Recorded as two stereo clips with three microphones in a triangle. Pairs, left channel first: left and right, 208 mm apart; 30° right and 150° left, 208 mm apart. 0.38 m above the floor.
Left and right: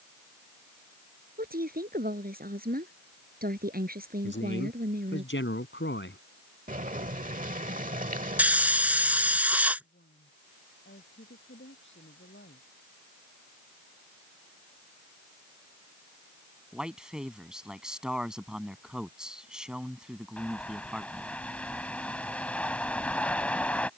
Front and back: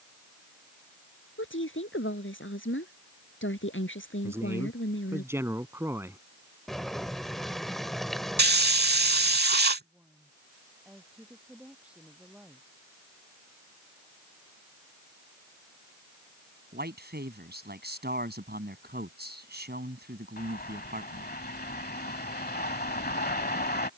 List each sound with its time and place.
1.4 s a woman speaking: 45° right
4.2 s a man speaking: 75° left
6.7 s boiling: 120° right
8.4 s a hiss: 170° right
9.8 s a woman speaking: 65° left
16.7 s a man speaking: 175° right
20.4 s a bird: 5° left